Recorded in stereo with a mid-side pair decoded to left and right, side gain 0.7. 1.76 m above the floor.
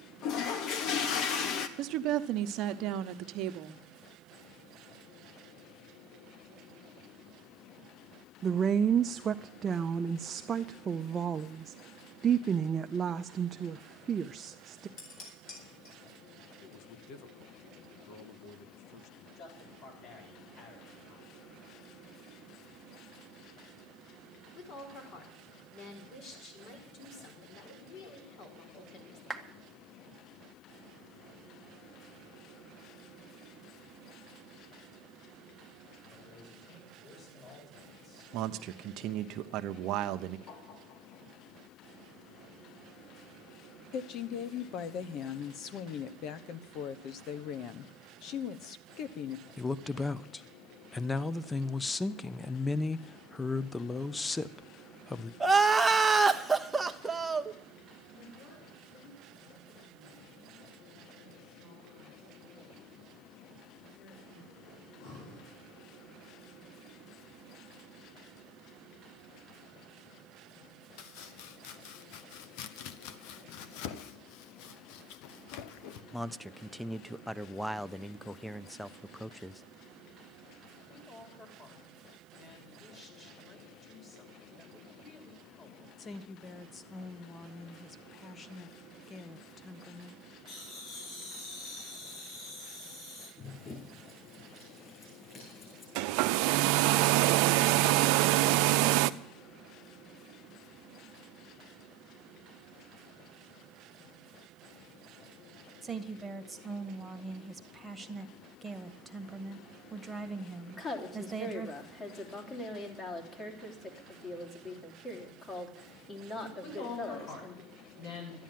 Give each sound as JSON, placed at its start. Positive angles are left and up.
{"t": 0.2, "sound": "a toilet flushing", "azimuth_deg": 55, "distance_m": 1.2}
{"t": 1.8, "sound": "a woman speaking", "azimuth_deg": -55, "distance_m": 1.0}
{"t": 8.4, "sound": "a woman speaking", "azimuth_deg": -30, "distance_m": 0.6}
{"t": 15.0, "sound": "dishes clattering", "azimuth_deg": 65, "distance_m": 7.5}
{"t": 16.6, "sound": "a man speaking", "azimuth_deg": 70, "distance_m": 1.6}
{"t": 19.4, "sound": "a man speaking", "azimuth_deg": 45, "distance_m": 8.0}
{"t": 24.6, "sound": "a woman speaking", "azimuth_deg": 55, "distance_m": 5.5}
{"t": 29.3, "sound": "a clap", "azimuth_deg": 5, "distance_m": 1.5}
{"t": 36.1, "sound": "a man speaking", "azimuth_deg": 45, "distance_m": 7.5}
{"t": 38.3, "sound": "a man speaking", "azimuth_deg": -60, "distance_m": 0.8}
{"t": 40.5, "sound": "tapping", "azimuth_deg": 50, "distance_m": 7.5}
{"t": 43.9, "sound": "a woman speaking", "azimuth_deg": 55, "distance_m": 1.1}
{"t": 49.6, "sound": "a man speaking", "azimuth_deg": 15, "distance_m": 0.7}
{"t": 55.4, "sound": "crying", "azimuth_deg": -10, "distance_m": 0.9}
{"t": 58.1, "sound": "a woman speaking", "azimuth_deg": 50, "distance_m": 6.5}
{"t": 64.8, "sound": "breathing", "azimuth_deg": 65, "distance_m": 4.0}
{"t": 71.0, "sound": "chopping", "azimuth_deg": 70, "distance_m": 0.9}
{"t": 76.1, "sound": "a man speaking", "azimuth_deg": 5, "distance_m": 0.5}
{"t": 80.9, "sound": "a woman speaking", "azimuth_deg": 30, "distance_m": 5.0}
{"t": 86.0, "sound": "a woman speaking", "azimuth_deg": 30, "distance_m": 1.3}
{"t": 90.5, "sound": "laughter", "azimuth_deg": 65, "distance_m": 9.5}
{"t": 93.4, "sound": "running footsteps", "azimuth_deg": 30, "distance_m": 8.0}
{"t": 96.0, "sound": "a hair dryer", "azimuth_deg": -70, "distance_m": 0.6}
{"t": 105.8, "sound": "a woman speaking", "azimuth_deg": -15, "distance_m": 1.7}
{"t": 110.7, "sound": "a woman speaking", "azimuth_deg": 35, "distance_m": 3.0}
{"t": 116.6, "sound": "a woman speaking", "azimuth_deg": 70, "distance_m": 8.0}